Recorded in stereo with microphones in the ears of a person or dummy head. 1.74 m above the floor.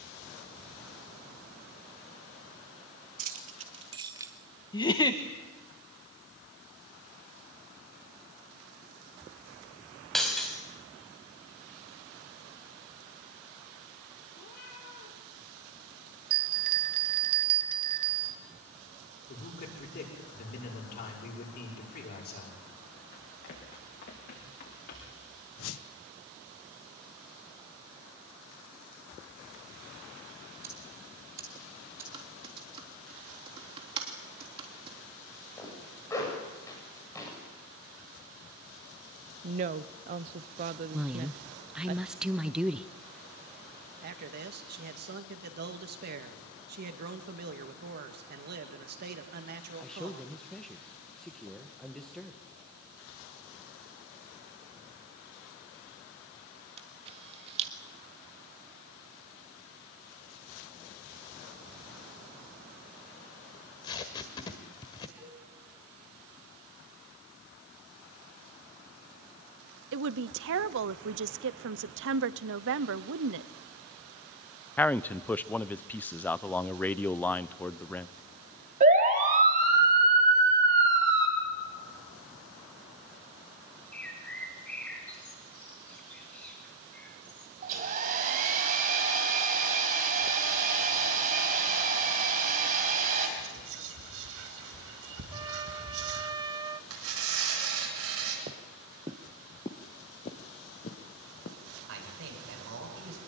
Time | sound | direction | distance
3.2 | keys jangling | 50° right (ahead or behind) | 1.5 m
4.7 | a giggle | 20° left (ahead or behind) | 1.6 m
10.1 | breaking glass | centre (ahead or behind) | 4.5 m
14.3 | a cat meowing | 55° left (ahead or behind) | 7.5 m
16.3 | a bell | 50° right (ahead or behind) | 1.2 m
19.3 | a man speaking | 50° left (ahead or behind) | 6 m
23.1 | running footsteps | 55° left (ahead or behind) | 7 m
25.6 | a whoosh | 75° left (ahead or behind) | 1.3 m
30.6 | ticking | 15° right (ahead or behind) | 1.6 m
32.1 | typing on a keyboard | 30° right (ahead or behind) | 3.5 m
35.6 | a zipper | 20° left (ahead or behind) | 8 m
39.4 | a woman speaking | 35° right (ahead or behind) | 0.6 m
40.9 | a woman speaking | 5° right (ahead or behind) | 0.5 m
44.0 | a man speaking | 55° right (ahead or behind) | 2 m
49.8 | a man speaking | 5° left (ahead or behind) | 1.4 m
56.8 | a camera shutter | 35° right (ahead or behind) | 1.3 m
63.5 | tape being pulled | 20° left (ahead or behind) | 1.7 m
65.2 | dishes clattering | 5° right (ahead or behind) | 8.5 m
69.9 | a woman speaking | 70° right (ahead or behind) | 0.8 m
74.8 | a man speaking | 5° left (ahead or behind) | 0.6 m
78.8 | a siren | 40° right (ahead or behind) | 3.5 m
83.9 | a bird | 10° left (ahead or behind) | 6.5 m
87.6 | a hair dryer | 45° right (ahead or behind) | 4.5 m
93.4 | whispering | 70° right (ahead or behind) | 2.5 m
95.3 | a trumpet | 20° right (ahead or behind) | 0.8 m
96.9 | tearing paper | 80° right | 10 m
98.5 | footsteps | 30° right (ahead or behind) | 2.0 m
101.9 | a man speaking | 70° right (ahead or behind) | 9 m